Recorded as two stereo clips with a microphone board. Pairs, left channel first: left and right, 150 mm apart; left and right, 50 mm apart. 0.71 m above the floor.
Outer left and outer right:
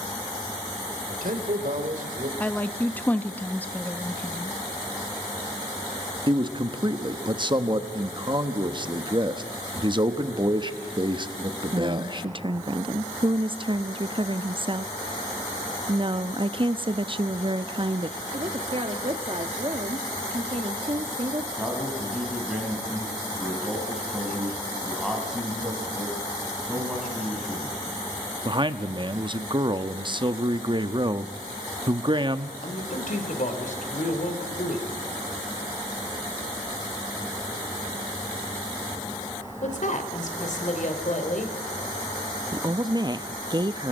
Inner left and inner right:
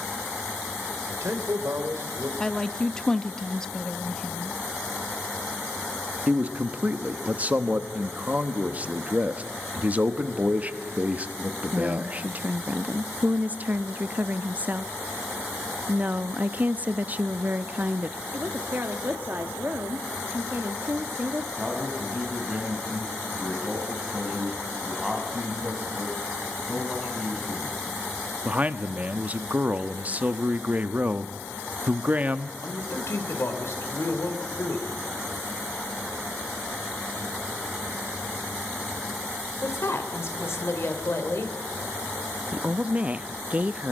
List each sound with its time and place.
1.1 s a man speaking: 65° right (ahead or behind), 2.5 m
2.4 s a woman speaking: 10° left (ahead or behind), 0.9 m
6.3 s a man speaking: 30° right (ahead or behind), 1.2 m
11.7 s a woman speaking: 35° right (ahead or behind), 0.5 m
18.3 s a woman speaking: 40° right (ahead or behind), 1.2 m
21.6 s a man speaking: centre (ahead or behind), 4.5 m
28.4 s a man speaking: 30° right (ahead or behind), 0.8 m
32.6 s a man speaking: 55° left (ahead or behind), 3 m
39.6 s a woman speaking: 55° left (ahead or behind), 3.5 m
42.5 s a woman speaking: 30° right (ahead or behind), 0.5 m